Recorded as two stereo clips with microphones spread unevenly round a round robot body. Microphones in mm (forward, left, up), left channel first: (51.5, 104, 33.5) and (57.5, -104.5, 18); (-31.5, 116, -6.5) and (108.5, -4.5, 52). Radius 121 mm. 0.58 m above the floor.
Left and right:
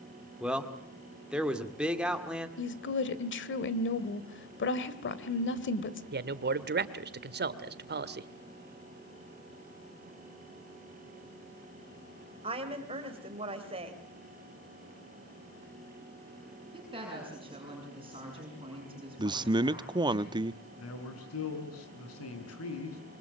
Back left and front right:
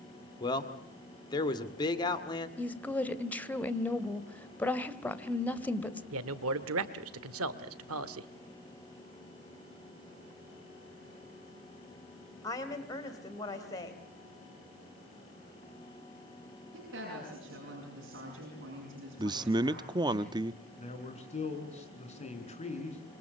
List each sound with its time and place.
0.4 s a man speaking: 170° right, 1.8 m
2.6 s a woman speaking: 60° left, 2 m
6.1 s a man speaking: 55° right, 1.7 m
12.4 s a woman speaking: 155° right, 3 m
16.7 s a woman speaking: 25° right, 7 m
19.2 s a man speaking: 120° right, 0.7 m
20.8 s a man speaking: 85° left, 6.5 m